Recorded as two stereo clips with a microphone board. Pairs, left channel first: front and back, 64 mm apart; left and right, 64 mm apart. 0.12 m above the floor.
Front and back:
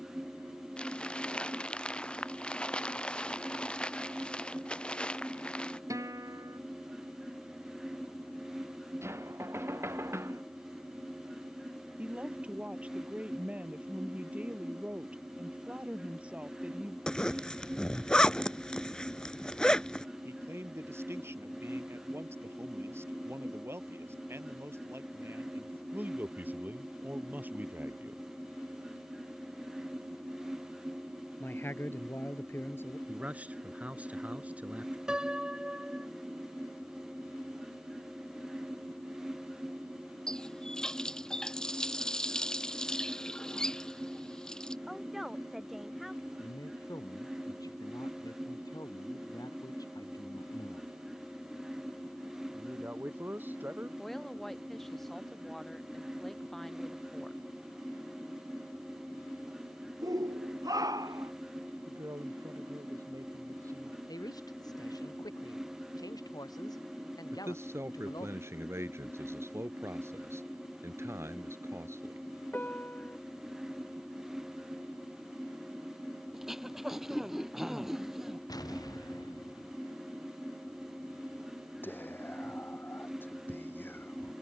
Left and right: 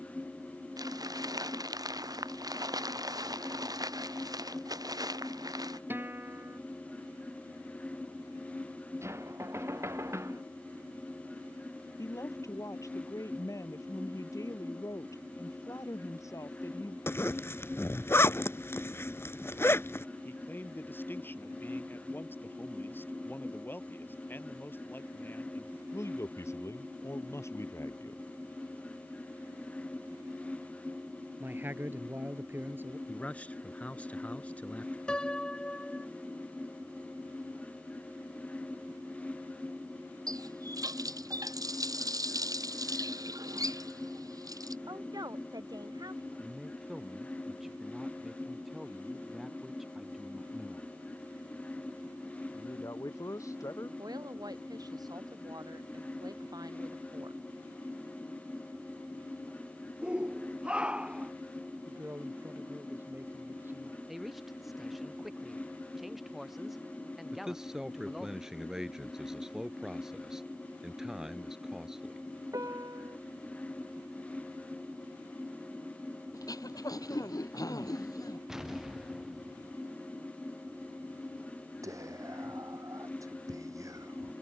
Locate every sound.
0.8 s crumpling: 75° right
5.9 s a guitar: 145° right
9.0 s knocking: 135° right
12.0 s a woman speaking: 110° left
17.1 s a zipper: 75° left
20.2 s a man speaking: 140° left
25.9 s a man speaking: 125° left
31.4 s a man speaking: 40° right
33.1 s a man speaking: 140° left
35.1 s a piano: 135° left
40.3 s a running tap: 80° right
44.9 s a woman speaking: 95° right
46.4 s a man speaking: 5° right
52.5 s a man speaking: 120° left
54.0 s a woman speaking: 85° right
60.0 s a shout: 165° right
61.9 s a man speaking: 145° right
64.1 s a man speaking: 5° right
67.3 s a man speaking: 165° right
72.5 s a piano: 60° right
76.3 s throat clearing: 95° left
78.5 s an explosion: 5° right
81.8 s whispering: 55° right